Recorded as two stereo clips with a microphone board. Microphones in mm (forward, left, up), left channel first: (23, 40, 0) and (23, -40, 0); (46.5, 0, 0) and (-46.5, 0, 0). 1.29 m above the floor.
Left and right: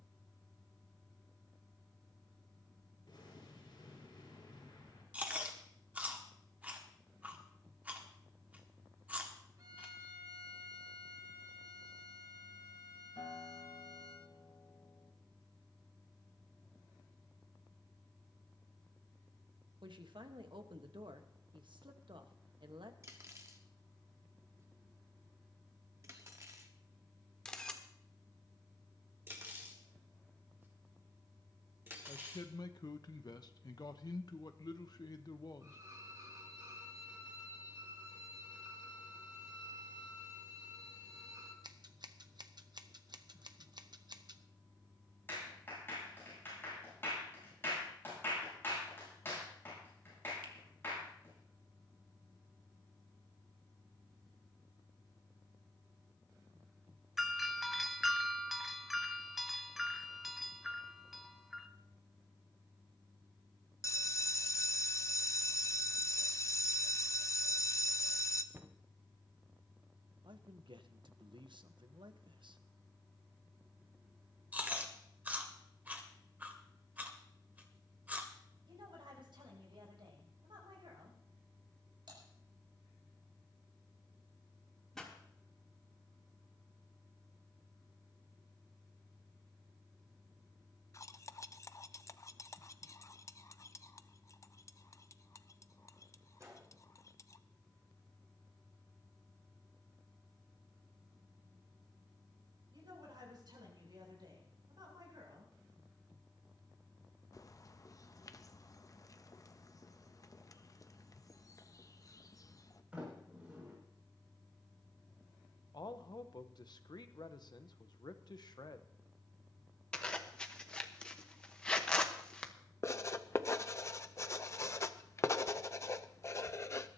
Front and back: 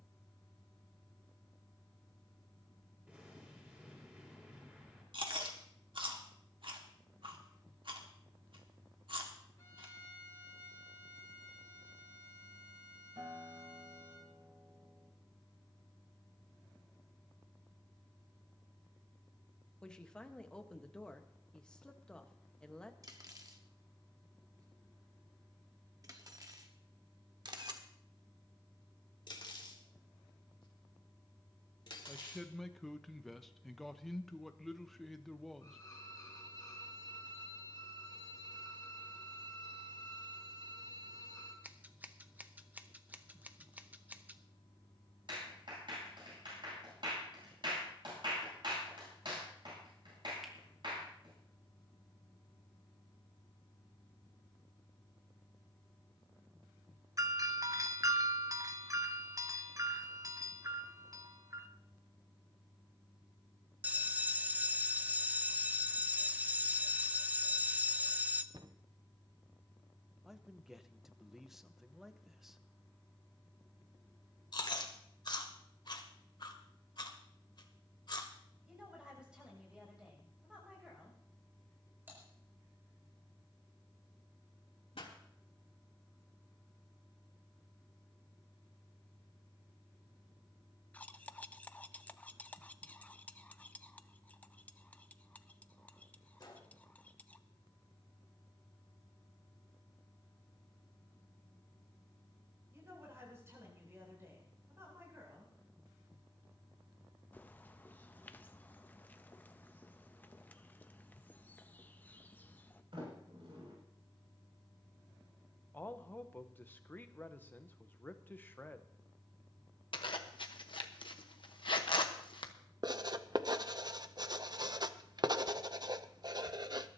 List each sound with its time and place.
3.1 s an explosion: 110° left, 5 m
5.1 s chewing: 160° right, 1.7 m
9.6 s a violin: 55° right, 6 m
13.2 s a guitar: 135° left, 2 m
19.8 s a woman speaking: 80° right, 1.2 m
23.0 s cutlery clinking: 135° right, 1.3 m
27.4 s a camera shutter: 165° left, 1.3 m
29.3 s cutlery clinking: 30° right, 2.5 m
32.1 s a man speaking: 90° left, 0.9 m
35.6 s a violin: 45° right, 2.5 m
41.6 s scissors: 110° right, 0.7 m
45.3 s a clap: 150° left, 9 m
50.4 s a finger snap: 90° right, 2 m
57.2 s a doorbell: 175° right, 0.8 m
63.8 s a bell: 115° left, 0.5 m
68.5 s a cupboard door: 150° right, 0.8 m
70.2 s a man speaking: 95° right, 0.9 m
74.5 s chewing: 20° right, 1.6 m
78.7 s a woman speaking: 100° right, 7 m
82.1 s typing on a keyboard: 110° right, 6.5 m
85.0 s a pop: 5° left, 3 m
90.9 s cutlery clinking: 65° left, 0.5 m
96.4 s a gunshot: 40° right, 5 m
102.7 s a woman speaking: 120° right, 7 m
107.3 s a bird: 65° left, 0.6 m
112.9 s a sliding door: 165° right, 6.5 m
115.7 s a man speaking: 70° left, 0.9 m
119.9 s a zipper: 15° left, 1.0 m
122.8 s writing: 140° left, 0.6 m